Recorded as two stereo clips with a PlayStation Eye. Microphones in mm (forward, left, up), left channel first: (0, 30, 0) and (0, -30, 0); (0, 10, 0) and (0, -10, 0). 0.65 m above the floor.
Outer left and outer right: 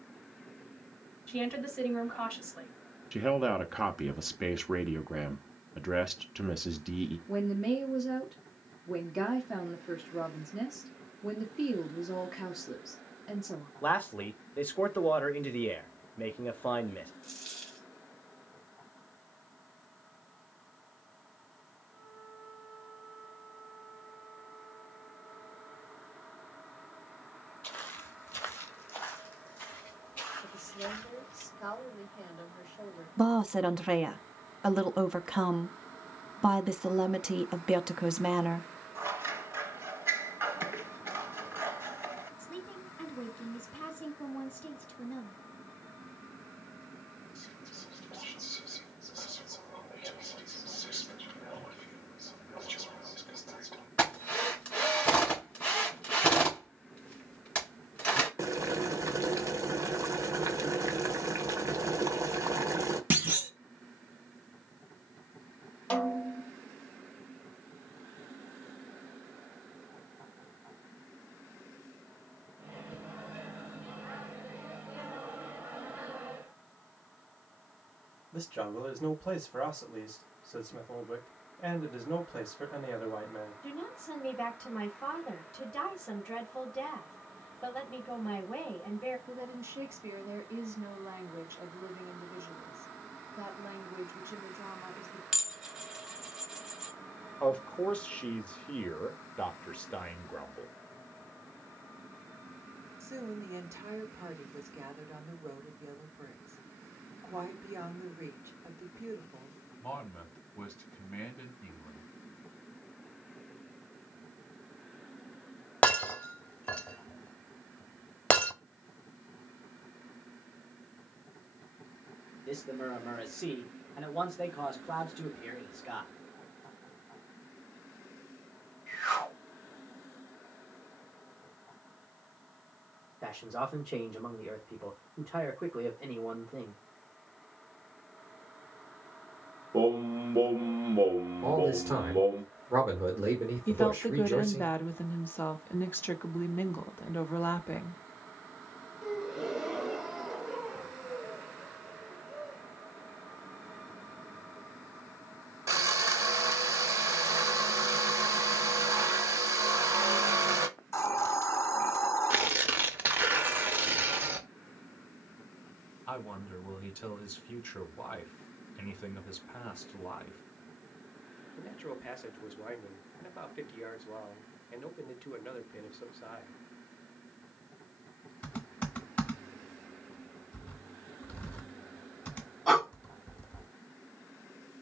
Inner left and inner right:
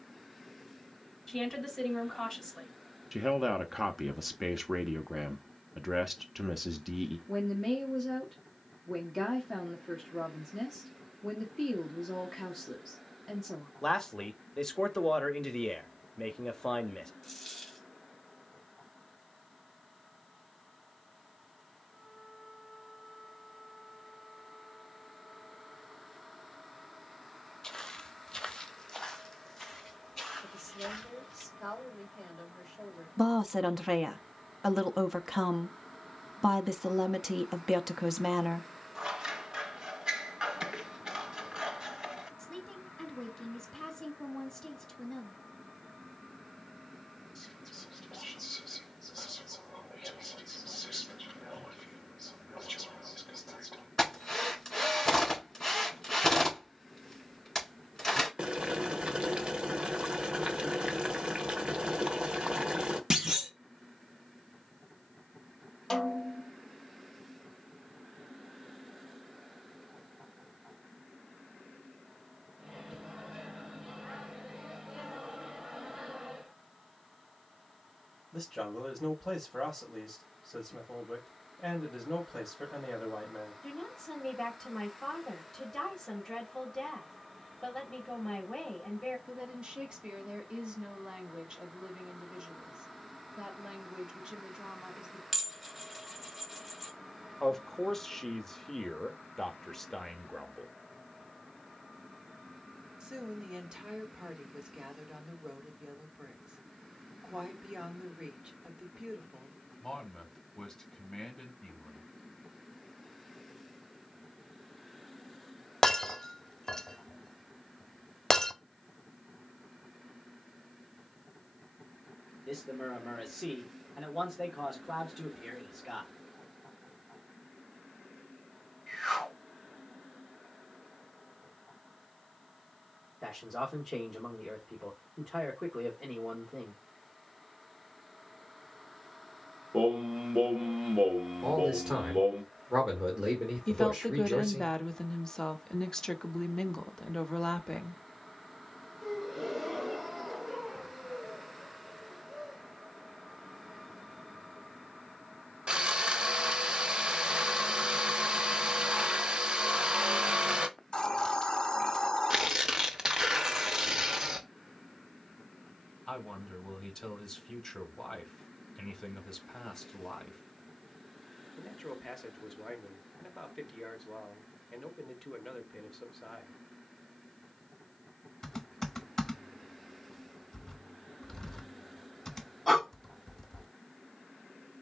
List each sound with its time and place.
1.3 s a woman speaking: 15° left (ahead or behind), 3 m
3.1 s a man speaking: 5° right (ahead or behind), 0.5 m
7.3 s a woman speaking: centre (ahead or behind), 1.0 m
13.8 s a man speaking: 30° left (ahead or behind), 0.7 m
17.2 s a dropped coin: 10° left (ahead or behind), 1.6 m
21.9 s a flute: 10° right (ahead or behind), 3.5 m
27.6 s footsteps: 25° left (ahead or behind), 0.8 m; by 31.4 s 20° left (ahead or behind), 3 m
30.4 s a woman speaking: 5° left (ahead or behind), 3 m
33.2 s a woman speaking: 10° right (ahead or behind), 0.5 m
39.0 s scissors: 45° right (ahead or behind), 0.7 m
42.4 s a woman speaking: 25° left (ahead or behind), 1.1 m
47.4 s whispering: 10° left (ahead or behind), 3 m
54.0 s a drill: 20° left (ahead or behind), 2.5 m
58.4 s boiling: 65° right (ahead or behind), 0.7 m
63.1 s a clunk: 35° right (ahead or behind), 1.0 m
65.9 s a snare drum: 25° left (ahead or behind), 1.1 m
72.6 s a microwave: 30° right (ahead or behind), 0.9 m
78.3 s a man speaking: 10° left (ahead or behind), 2.5 m
83.6 s a woman speaking: 15° left (ahead or behind), 2.0 m
89.3 s a woman speaking: 50° right (ahead or behind), 1.2 m
95.3 s dishes clattering: 10° right (ahead or behind), 0.9 m
97.4 s a man speaking: 20° left (ahead or behind), 0.8 m
103.0 s a woman speaking: 55° right (ahead or behind), 1.4 m
109.8 s a man speaking: 20° left (ahead or behind), 1.8 m
115.8 s breaking glass: 25° left (ahead or behind), 0.7 m
122.5 s a man speaking: 10° left (ahead or behind), 1.6 m
128.9 s a whoosh: 10° left (ahead or behind), 2.5 m
133.2 s a man speaking: centre (ahead or behind), 1.7 m
139.7 s singing: 65° right (ahead or behind), 1.0 m
141.4 s a man speaking: 45° right (ahead or behind), 1.4 m
143.7 s a woman speaking: 40° left (ahead or behind), 0.6 m
149.0 s a gasp: 10° right (ahead or behind), 0.6 m
155.7 s sawing: 65° right (ahead or behind), 0.7 m
160.8 s a hiss: 50° left (ahead or behind), 0.7 m
162.3 s tearing paper: 35° right (ahead or behind), 0.7 m
166.1 s a man speaking: 25° left (ahead or behind), 1.6 m
171.6 s a man speaking: 15° left (ahead or behind), 1.3 m
178.4 s typing on a keyboard: 25° left (ahead or behind), 1.1 m
182.7 s breathing: 5° left (ahead or behind), 1.2 m